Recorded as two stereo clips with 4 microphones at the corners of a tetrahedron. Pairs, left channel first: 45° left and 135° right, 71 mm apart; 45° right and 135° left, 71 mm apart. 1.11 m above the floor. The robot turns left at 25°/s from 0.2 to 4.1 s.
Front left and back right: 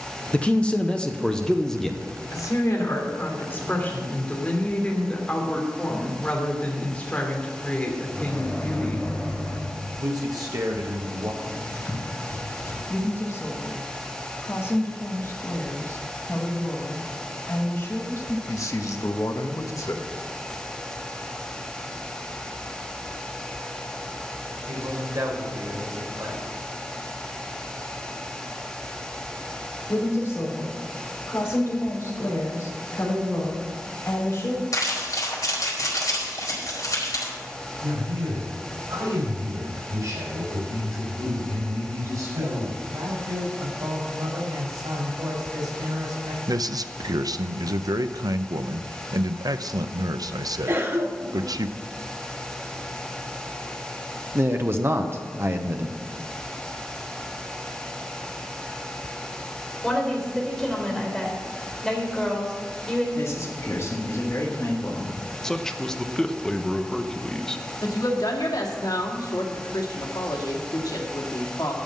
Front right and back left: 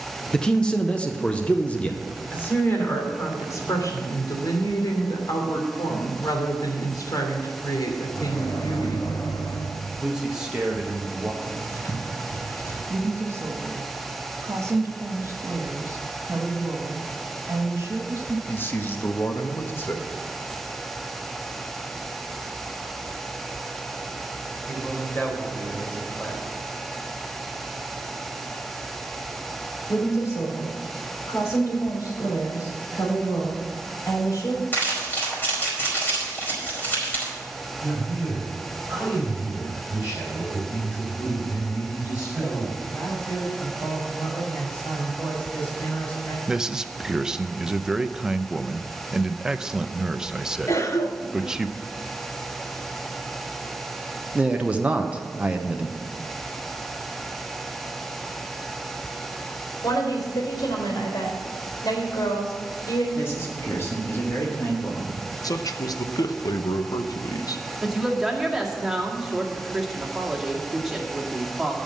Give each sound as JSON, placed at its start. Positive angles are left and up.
{"t": 0.3, "sound": "a man speaking", "azimuth_deg": 15, "distance_m": 0.7}
{"t": 2.3, "sound": "a woman speaking", "azimuth_deg": 20, "distance_m": 3.0}
{"t": 8.1, "sound": "a microwave", "azimuth_deg": -30, "distance_m": 4.0}
{"t": 10.0, "sound": "a man speaking", "azimuth_deg": -150, "distance_m": 1.3}
{"t": 11.4, "sound": "writing", "azimuth_deg": 0, "distance_m": 4.5}
{"t": 12.9, "sound": "a woman speaking", "azimuth_deg": 95, "distance_m": 1.7}
{"t": 18.5, "sound": "a man speaking", "azimuth_deg": 10, "distance_m": 1.3}
{"t": 24.7, "sound": "a man speaking", "azimuth_deg": -110, "distance_m": 4.0}
{"t": 29.9, "sound": "a woman speaking", "azimuth_deg": 0, "distance_m": 4.5}
{"t": 34.7, "sound": "crumpling", "azimuth_deg": 15, "distance_m": 4.5}
{"t": 37.8, "sound": "a man speaking", "azimuth_deg": -150, "distance_m": 4.5}
{"t": 42.8, "sound": "a man speaking", "azimuth_deg": -115, "distance_m": 5.5}
{"t": 46.5, "sound": "a man speaking", "azimuth_deg": -145, "distance_m": 0.6}
{"t": 50.7, "sound": "a cough", "azimuth_deg": -80, "distance_m": 1.4}
{"t": 54.4, "sound": "a man speaking", "azimuth_deg": -165, "distance_m": 0.8}
{"t": 59.8, "sound": "a woman speaking", "azimuth_deg": -40, "distance_m": 3.5}
{"t": 63.1, "sound": "a man speaking", "azimuth_deg": 5, "distance_m": 1.8}
{"t": 65.4, "sound": "a man speaking", "azimuth_deg": -35, "distance_m": 0.9}
{"t": 67.8, "sound": "a woman speaking", "azimuth_deg": 50, "distance_m": 2.0}